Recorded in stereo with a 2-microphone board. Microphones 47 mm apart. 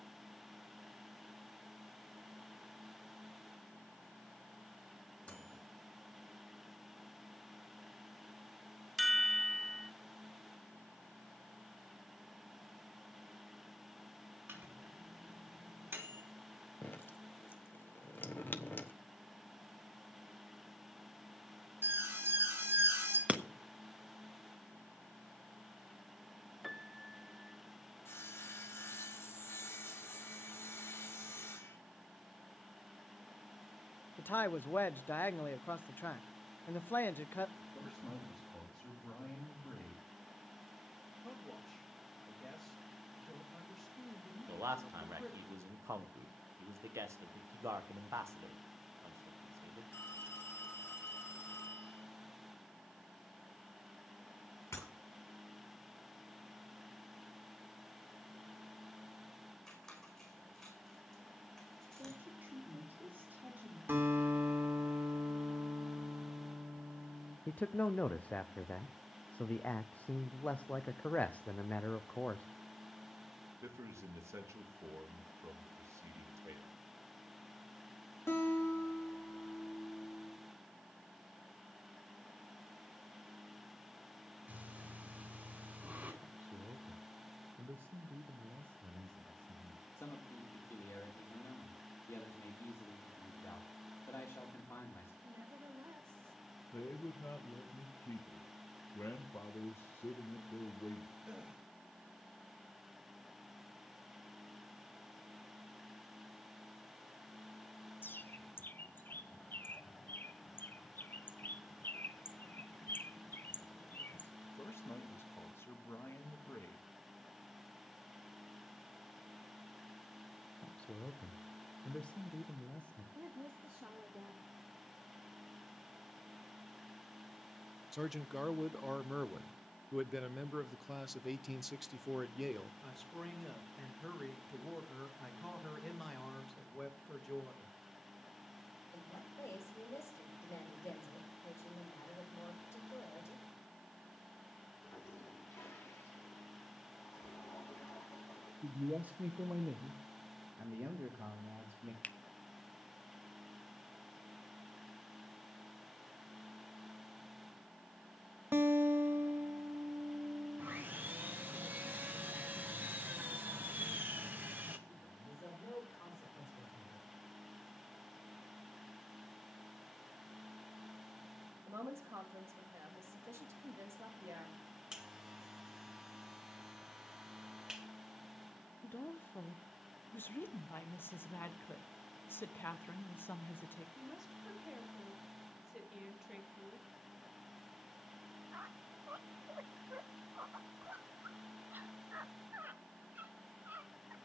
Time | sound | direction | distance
5.3 | a microwave | 25° left (ahead or behind) | 3.5 m
9.0 | a chime | centre (ahead or behind) | 0.5 m
14.5 | a microwave | 55° right (ahead or behind) | 5 m
16.8 | dripping | 45° left (ahead or behind) | 1.1 m
21.8 | an alarm | 55° right (ahead or behind) | 5.5 m
23.3 | breaking glass | 25° right (ahead or behind) | 1.3 m
26.6 | a piano | 5° right (ahead or behind) | 1.1 m
28.1 | sawing | 60° left (ahead or behind) | 1.4 m
34.2 | a man speaking | 45° left (ahead or behind) | 0.6 m
37.6 | a man speaking | 25° left (ahead or behind) | 3 m
41.2 | a man speaking | centre (ahead or behind) | 3.5 m
44.5 | a man speaking | 80° right | 1.6 m
49.9 | a phone ringing | 50° left (ahead or behind) | 8 m
54.7 | breaking glass | 75° left (ahead or behind) | 8 m
59.7 | a squeak | 10° left (ahead or behind) | 4.5 m
61.9 | a woman speaking | 45° right (ahead or behind) | 3.5 m
63.9 | a guitar | 50° right (ahead or behind) | 3.5 m
67.5 | a man speaking | 35° left (ahead or behind) | 0.6 m
73.6 | a man speaking | 80° right | 2.0 m
78.3 | a guitar | 60° left (ahead or behind) | 4 m
84.5 | breathing | 35° right (ahead or behind) | 4 m
86.2 | a man speaking | 50° right (ahead or behind) | 1.1 m
90.0 | a man speaking | 65° left (ahead or behind) | 2 m
95.2 | a woman speaking | 55° right (ahead or behind) | 1.7 m
96.7 | a man speaking | 65° left (ahead or behind) | 1.4 m
101.2 | a gasp | 20° right (ahead or behind) | 2.0 m
108.0 | a bird | 45° left (ahead or behind) | 0.7 m
114.4 | a man speaking | 60° left (ahead or behind) | 1.6 m
120.6 | a man speaking | 25° left (ahead or behind) | 0.8 m
123.2 | a woman speaking | 35° right (ahead or behind) | 1.3 m
127.9 | a man speaking | 5° right (ahead or behind) | 0.7 m
132.8 | a man speaking | 5° left (ahead or behind) | 1.8 m
138.9 | a woman speaking | 65° left (ahead or behind) | 6 m
144.8 | a toilet flushing | 60° left (ahead or behind) | 6 m
148.6 | a man speaking | 35° right (ahead or behind) | 1.0 m
150.6 | a man speaking | 50° right (ahead or behind) | 1.5 m
152.0 | a finger snap | 30° left (ahead or behind) | 0.7 m
158.5 | a guitar | 50° right (ahead or behind) | 0.9 m
160.6 | sawing | 40° right (ahead or behind) | 1.6 m
164.9 | a man speaking | 80° left | 8 m
171.7 | a woman speaking | 70° right (ahead or behind) | 2.5 m
174.9 | a buzzer | 15° right (ahead or behind) | 1.6 m
178.8 | a woman speaking | 45° left (ahead or behind) | 1.1 m
183.9 | a woman speaking | 10° right (ahead or behind) | 1.7 m
188.5 | a squeak | 40° right (ahead or behind) | 0.6 m